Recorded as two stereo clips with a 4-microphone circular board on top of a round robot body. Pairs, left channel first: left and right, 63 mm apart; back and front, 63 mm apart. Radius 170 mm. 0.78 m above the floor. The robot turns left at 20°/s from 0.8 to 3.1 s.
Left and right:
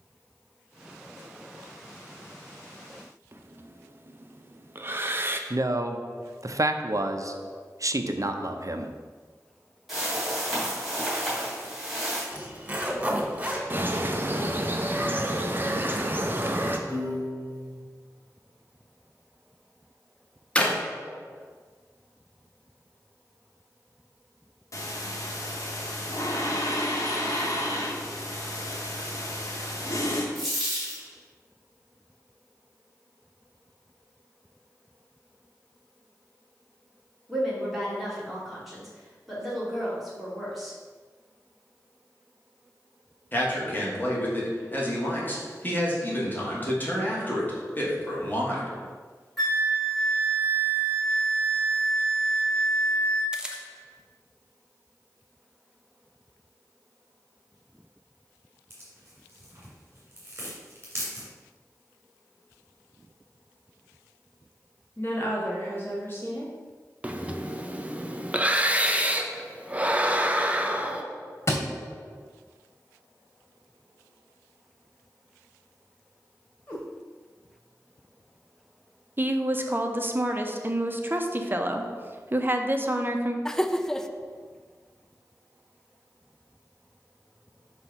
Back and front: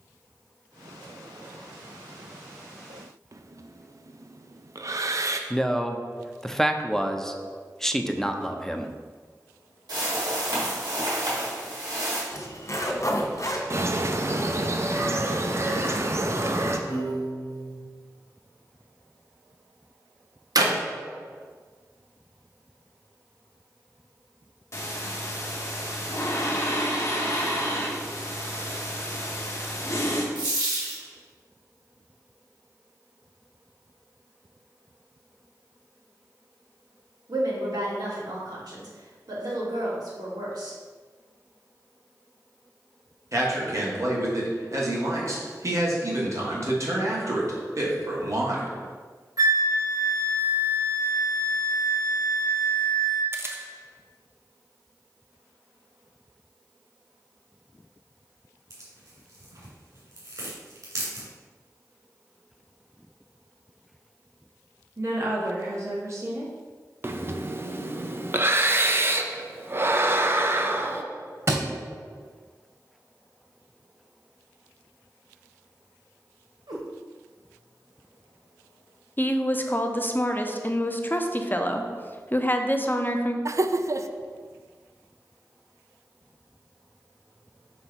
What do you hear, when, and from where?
3.3 s breathing: 35° right, 0.6 m
5.5 s a man speaking: 100° right, 0.7 m
9.9 s a whoosh: 5° right, 2.5 m
12.3 s a zipper: 150° right, 1.7 m
13.7 s a bird: 40° right, 0.8 m
16.9 s a piano: 25° right, 2.5 m
20.6 s a clap: 15° left, 1.3 m
24.7 s breathing: 130° left, 0.9 m
30.4 s a dropped coin: straight ahead, 2.5 m
37.3 s a woman speaking: straight ahead, 2.5 m
43.3 s a man speaking: 30° left, 2 m
49.4 s a flute: straight ahead, 3 m
53.3 s a camera shutter: 20° right, 1.0 m
58.7 s tearing paper: 35° right, 2.5 m
65.0 s a woman speaking: 35° left, 1.7 m
67.0 s breathing: 30° right, 0.7 m
71.5 s a thud: 45° left, 2.5 m
76.7 s a cat meowing: 20° left, 1.6 m
79.2 s a woman speaking: 135° right, 0.9 m
83.5 s laughter: 10° left, 0.6 m